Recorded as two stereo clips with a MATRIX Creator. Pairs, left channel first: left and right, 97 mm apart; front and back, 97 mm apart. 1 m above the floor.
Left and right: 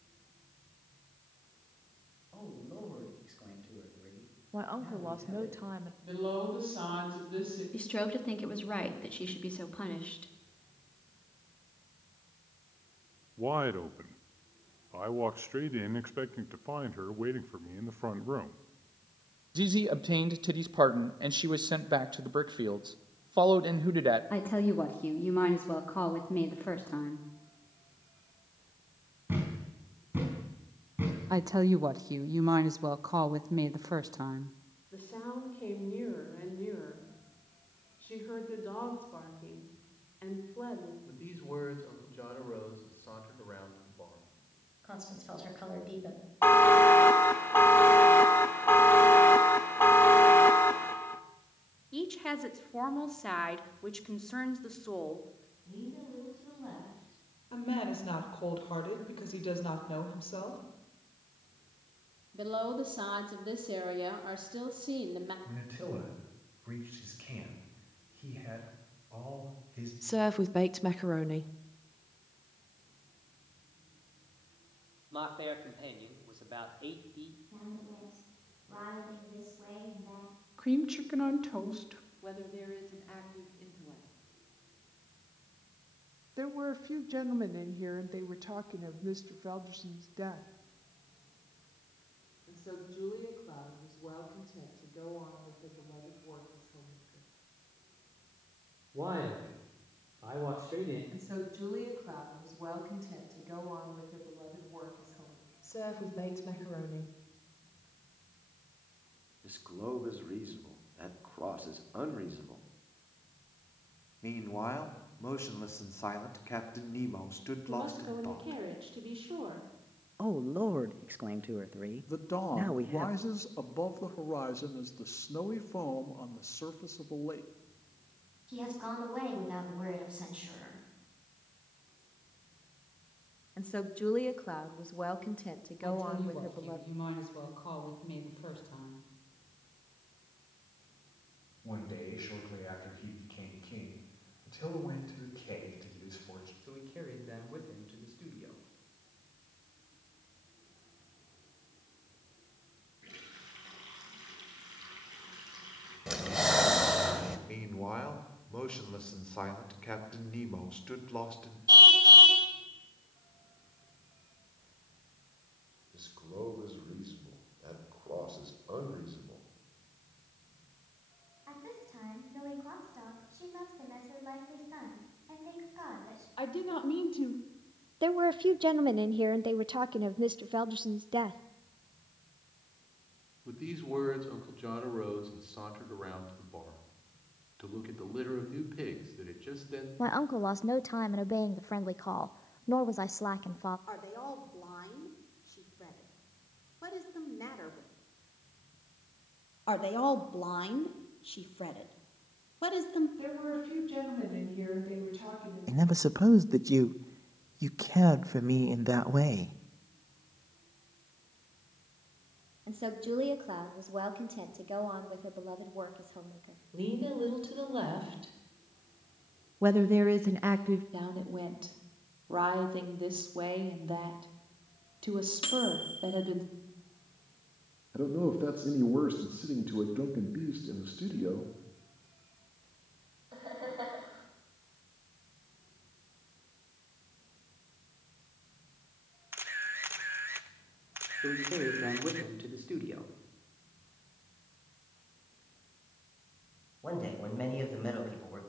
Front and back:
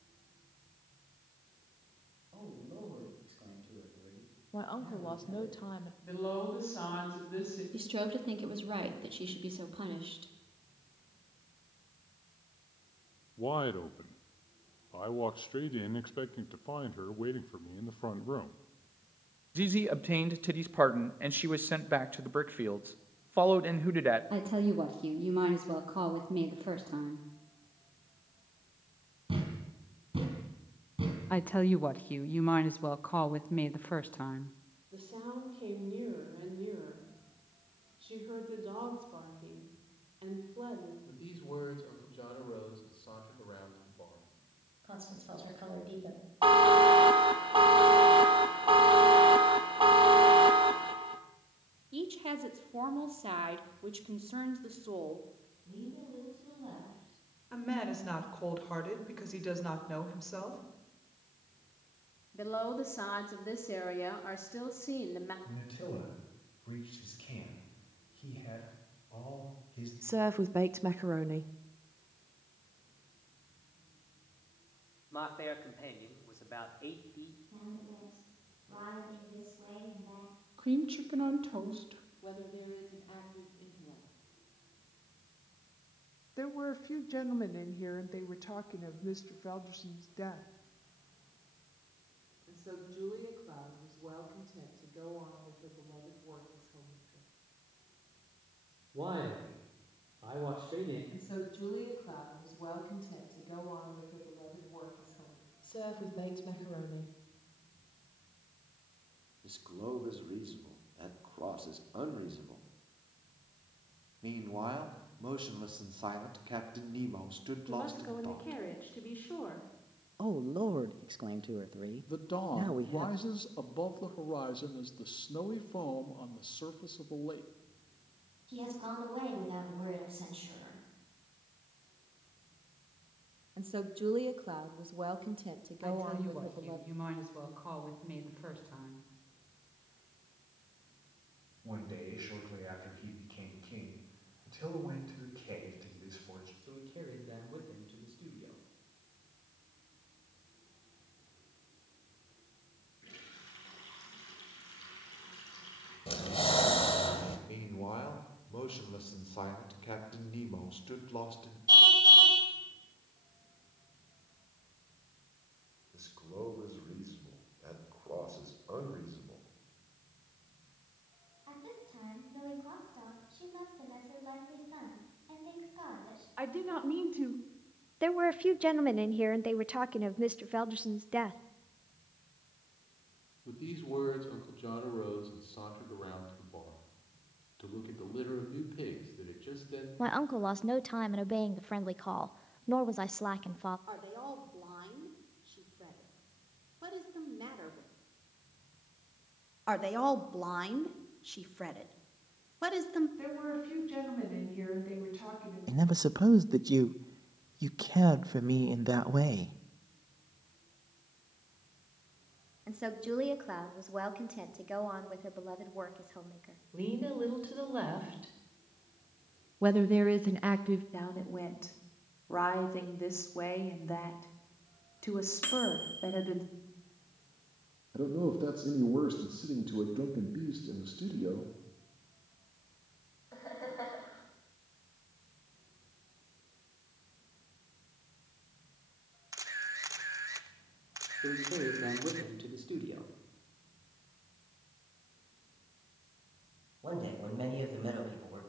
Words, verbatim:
My uncle lost no time. He strove to think it was right that she should be so punished. Wide open. I walked straight in, expecting to find her waiting for me in the front room. Zizi obtained Titty's pardon, and she was sent back to the brickfields, followed and hooted at. I tell you what, Hugh, you might as well call with me the first time. I tell you what, Hugh, you might as well call with me the first time. The sound came nearer and nearer. She heard the dogs barking and fled. With these words, Uncle John arose and sauntered around to the barn. Constance felt her color deepen. Each has its formal side, which concerns the soul. Lean a little to the left. A man is not cold-hearted because he does not know himself. Below the sods of this area are still seen the ma- When Attila reached his camp, he had all his... Serve with baked macaroni. My fair companion was about eight feet... And it went writhing this way and that. Cream chicken on toast. Whether there is an active intellect. There were a few gentlemen in here, and they were talking of Mister Felderson's death. And so Julia Cloud was well content to go on with her beloved work as homemaker. Wide open. I walked straight in. And so Julia Cloud was well content to go on with her beloved work as homemaker. Serve with baked macaroni. This globe is reasonable. That cross is unreasonable. Meanwhile, motionless and silent, Captain Nemo stood we lost in thought. We must go in the carriage, to be sure. Oh, Lord, exclaimed two or three. The dawn now we have... rises above the horizon as the snowy foam on the surface of a lake. He has gone away without a word of censure. And so Julia Cloud was well content to go on with what, her beloved... You might as well call with me the first time. One day, shortly after he became king, Attila went to the cave to get his fortune. So he carried them with him to the studio. Meanwhile, motionless and silent, Captain Nemo stood lost in... This globe is reasonable. That cross is unreasonable. At this time, knowing Klopstock, she loves him as her lively son, and thanks God that she... I did not mean to. There were a few gentlemen in here, and they were talking of Mister Felderson's death. With these words, Uncle John arose and sauntered around to the barn to look at the litter of new pigs that had just then... My uncle lost no time in obeying the friendly call, nor was I slack in follow. Are they all blind? She fretted. What is the matter with them? Are they all blind? She fretted. What is the... There were a few gentlemen in here, and they were talking... I never supposed that you... you cared for me in that way. And so Julia Cloud was well content to go on with her beloved work as homemaker. Lean a little to the left. Whether there is an active... Down it went, writhing this way and that, to a spur that had been... I don't know if that's any worse than sitting to a drunken beast in the studio. So he carried them with him to the studio. One day, when many of the meadow people were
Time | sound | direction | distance
2.3 | a man speaking | 175° right | 6.5 m
4.5 | a woman speaking | 30° right | 1.3 m
6.0 | a woman speaking | 65° right | 7 m
7.7 | a woman speaking | 165° left | 2.5 m
13.4 | a man speaking | 30° right | 0.6 m
19.6 | a man speaking | 115° right | 0.8 m
24.3 | a woman speaking | 160° left | 1.5 m
29.3 | a thud | 160° right | 4.5 m
31.3 | a woman speaking | 65° right | 0.7 m
34.9 | a woman speaking | 160° left | 4 m
41.0 | a man speaking | 20° left | 4.5 m
44.8 | a woman speaking | 175° right | 6.5 m
46.4 | a buzzer | 155° left | 1.4 m
51.9 | a woman speaking | 175° left | 1.8 m
55.6 | a woman speaking | 165° right | 7.5 m
57.5 | a woman speaking | 85° left | 4 m
62.3 | a woman speaking | 65° right | 2.5 m
65.5 | a man speaking | 25° right | 5.5 m
70.0 | a woman speaking | straight behind | 0.8 m
75.1 | a man speaking | 60° right | 2.5 m
77.5 | a woman speaking | 150° right | 8 m
80.6 | a woman speaking | 175° right | 2.5 m
82.2 | a woman speaking | 10° left | 3 m
86.4 | a woman speaking | 45° right | 1.3 m
92.5 | a woman speaking | 130° left | 4 m
98.9 | a man speaking | 145° right | 3 m
101.1 | a woman speaking | 30° right | 8.5 m
105.6 | a woman speaking | 30° left | 4 m
109.4 | a man speaking | 160° right | 2.5 m
114.2 | a man speaking | 150° left | 2.5 m
117.7 | a woman speaking | 70° right | 2.5 m
120.2 | a man speaking | 155° right | 0.9 m
122.1 | a man speaking | 30° left | 1.6 m
128.5 | a woman speaking | 170° right | 7.5 m
133.6 | a woman speaking | 165° left | 1.4 m
135.8 | a woman speaking | 105° left | 3.5 m
141.6 | a man speaking | 135° left | 5.5 m
146.6 | a man speaking | 170° right | 5 m
153.0 | a running tap | 45° right | 9.5 m
156.1 | breathing | 5° right | 2 m
157.5 | a man speaking | 10° left | 3 m
161.7 | a car horn | 135° right | 4 m
165.9 | a man speaking | 125° right | 4 m
171.5 | a woman speaking | 150° right | 6.5 m
176.4 | a woman speaking | 110° left | 2 m
178.0 | a woman speaking | 105° right | 0.6 m
183.4 | a man speaking | 10° right | 3.5 m
190.0 | a woman speaking | 80° left | 0.5 m
193.9 | a woman speaking | 145° left | 3 m
199.7 | a woman speaking | 90° left | 1.6 m
203.2 | a woman speaking | 105° right | 8.5 m
205.7 | a man speaking | 140° right | 0.6 m
212.7 | a woman speaking | 100° right | 1.9 m
216.7 | a woman speaking | 105° right | 4 m
219.6 | a woman speaking | 125° right | 0.8 m
220.9 | a woman speaking | 65° right | 2.0 m
225.4 | a microwave | 70° left | 0.8 m
227.9 | a man speaking | 160° right | 1.9 m
233.3 | laughter | 55° right | 5.5 m
239.3 | a camera shutter | 145° right | 0.9 m
241.2 | a man speaking | 160° right | 3.5 m
246.8 | a man speaking | 170° left | 6 m